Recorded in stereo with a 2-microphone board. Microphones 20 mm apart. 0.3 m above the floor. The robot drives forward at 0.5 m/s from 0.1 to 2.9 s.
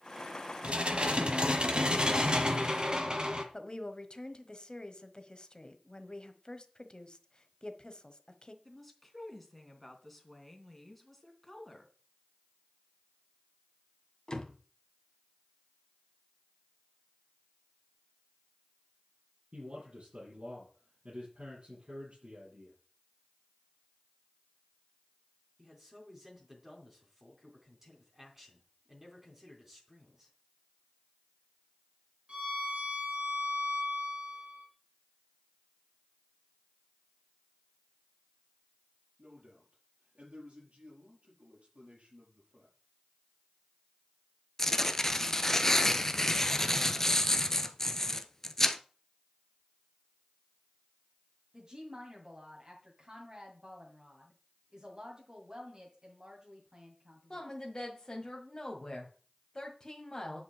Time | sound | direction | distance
0.6 | dishes clattering | 60° right (ahead or behind) | 1.3 m
3.5 | a woman speaking | 45° left (ahead or behind) | 1.4 m
8.7 | a woman speaking | 10° left (ahead or behind) | 3 m
14.3 | a door slam | 40° left (ahead or behind) | 2 m
19.5 | a man speaking | 70° right (ahead or behind) | 6.5 m
25.6 | a man speaking | 15° right (ahead or behind) | 3 m
32.3 | a violin | 60° right (ahead or behind) | 4 m
39.2 | a man speaking | 65° right (ahead or behind) | 5.5 m
44.6 | tearing paper | 20° left (ahead or behind) | 0.9 m
51.5 | a woman speaking | 30° right (ahead or behind) | 2 m
57.3 | a woman speaking | 30° left (ahead or behind) | 2 m